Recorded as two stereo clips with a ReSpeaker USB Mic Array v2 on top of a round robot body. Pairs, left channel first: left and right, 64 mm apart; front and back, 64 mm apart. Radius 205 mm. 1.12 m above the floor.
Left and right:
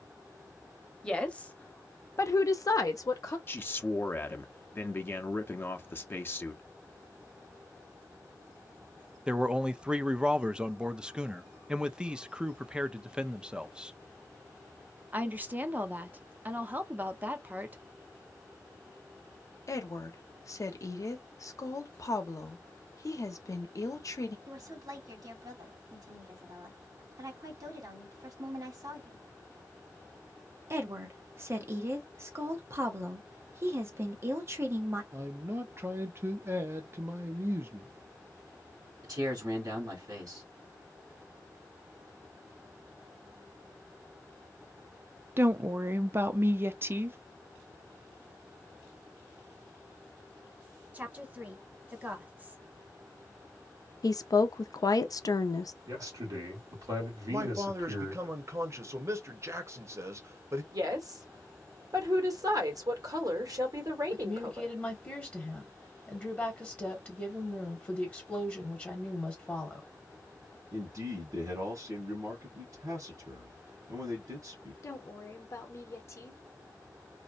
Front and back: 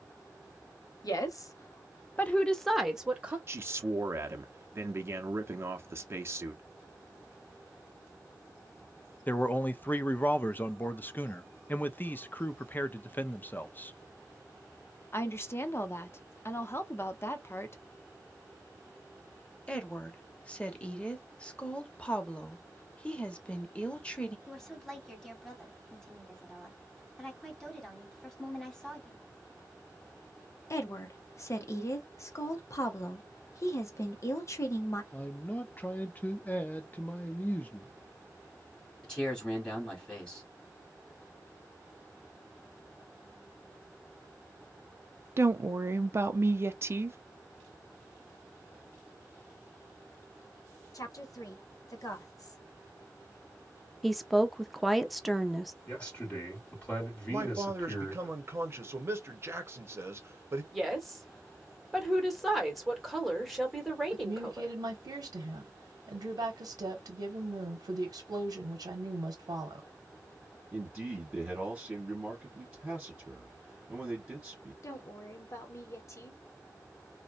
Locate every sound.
1.0 s a woman speaking: 15° left, 1.0 m; by 3.4 s 115° left, 0.9 m
3.5 s a man speaking: 140° left, 0.7 m
9.3 s a man speaking: 25° right, 0.6 m
15.1 s a woman speaking: 35° right, 0.8 m
19.7 s a woman speaking: 70° left, 0.9 m
24.5 s a woman speaking: 80° right, 1.5 m
30.7 s a woman speaking: 40° right, 0.7 m
35.1 s a man speaking: 55° right, 0.7 m
39.0 s a man speaking: 75° right, 1.5 m
45.4 s a woman speaking: 135° right, 0.5 m
50.9 s a woman speaking: 25° right, 1.2 m
54.0 s a woman speaking: 90° left, 0.6 m
55.9 s a man speaking: 70° right, 1.3 m
57.3 s a man speaking: 130° right, 0.9 m
60.7 s a woman speaking: 90° right, 1.4 m
64.1 s a woman speaking: 160° left, 0.8 m
70.7 s a man speaking: 115° right, 1.3 m
74.8 s a woman speaking: 45° left, 0.8 m